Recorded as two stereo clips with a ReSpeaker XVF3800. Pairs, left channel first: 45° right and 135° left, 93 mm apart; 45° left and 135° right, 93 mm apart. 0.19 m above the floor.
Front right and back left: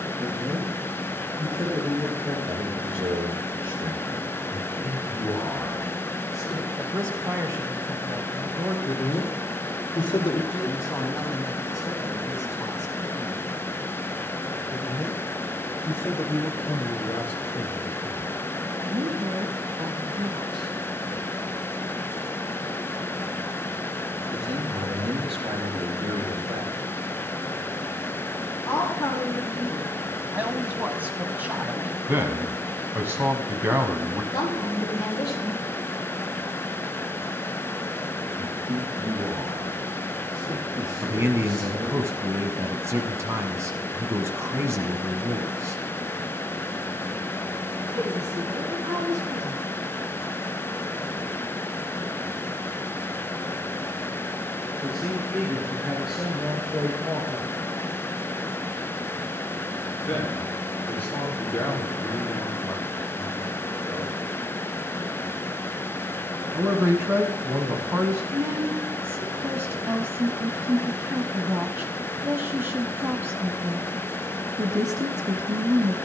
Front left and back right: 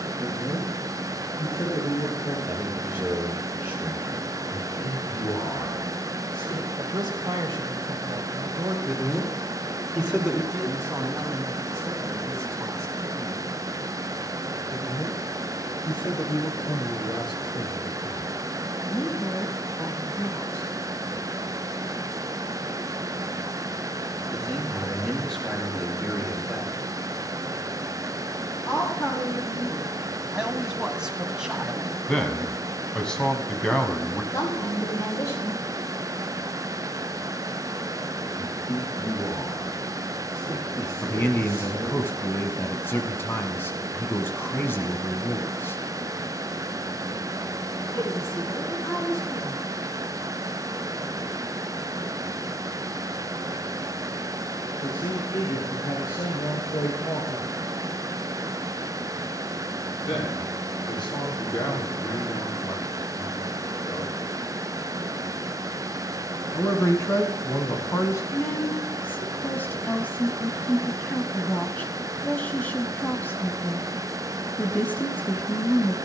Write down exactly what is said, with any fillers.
Risk fire should be checked out. What do you do? You said that it's on another this task. You said that you would come to the last thing. You know how to do it. I'll come with you. I always was for the child. Then I saw the gallery which sometimes it's an ambition. The Indians on the coast believe that at certain times he goes crazy over wolves. It is a secret and I was present. It seems eager to have it sent down for a coffin. Then I saw the gallery bring down the light. However, he tried one of the hardest. Elsie and keep a careful watch, lest she should drop something. The distance between them will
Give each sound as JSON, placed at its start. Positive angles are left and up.
{"t": 0.2, "sound": "a man speaking", "azimuth_deg": 70, "distance_m": 4.0}
{"t": 2.5, "sound": "a man speaking", "azimuth_deg": 155, "distance_m": 4.0}
{"t": 4.5, "sound": "a man speaking", "azimuth_deg": 5, "distance_m": 8.5}
{"t": 6.8, "sound": "a man speaking", "azimuth_deg": -175, "distance_m": 3.5}
{"t": 8.9, "sound": "a man speaking", "azimuth_deg": -40, "distance_m": 2.5}
{"t": 10.5, "sound": "a man speaking", "azimuth_deg": -85, "distance_m": 2.0}
{"t": 14.7, "sound": "a man speaking", "azimuth_deg": 20, "distance_m": 2.5}
{"t": 18.8, "sound": "a woman speaking", "azimuth_deg": 120, "distance_m": 3.5}
{"t": 24.3, "sound": "a man speaking", "azimuth_deg": 125, "distance_m": 5.5}
{"t": 28.7, "sound": "a woman speaking", "azimuth_deg": 0, "distance_m": 2.5}
{"t": 30.3, "sound": "a man speaking", "azimuth_deg": 160, "distance_m": 1.0}
{"t": 32.1, "sound": "a man speaking", "azimuth_deg": 115, "distance_m": 1.5}
{"t": 34.3, "sound": "a woman speaking", "azimuth_deg": 0, "distance_m": 5.5}
{"t": 38.4, "sound": "a man speaking", "azimuth_deg": 90, "distance_m": 4.0}
{"t": 41.0, "sound": "a man speaking", "azimuth_deg": 95, "distance_m": 1.4}
{"t": 47.9, "sound": "a woman speaking", "azimuth_deg": 100, "distance_m": 2.5}
{"t": 54.8, "sound": "a man speaking", "azimuth_deg": 55, "distance_m": 2.5}
{"t": 60.0, "sound": "a man speaking", "azimuth_deg": 20, "distance_m": 5.5}
{"t": 66.5, "sound": "a man speaking", "azimuth_deg": 85, "distance_m": 2.0}
{"t": 68.3, "sound": "a woman speaking", "azimuth_deg": 95, "distance_m": 1.2}
{"t": 74.6, "sound": "a woman speaking", "azimuth_deg": 110, "distance_m": 1.5}